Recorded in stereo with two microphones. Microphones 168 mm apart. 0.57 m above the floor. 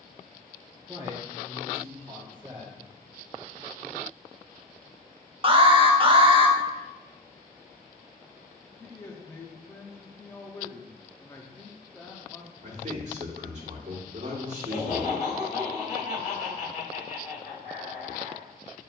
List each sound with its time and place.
0.9 s a man speaking: 20° right (ahead or behind), 0.7 m
5.4 s an alarm: 35° right (ahead or behind), 0.6 m
8.8 s a man speaking: 15° left (ahead or behind), 0.7 m
12.6 s a man speaking: 50° right (ahead or behind), 1.8 m
14.5 s laughter: 40° left (ahead or behind), 2.5 m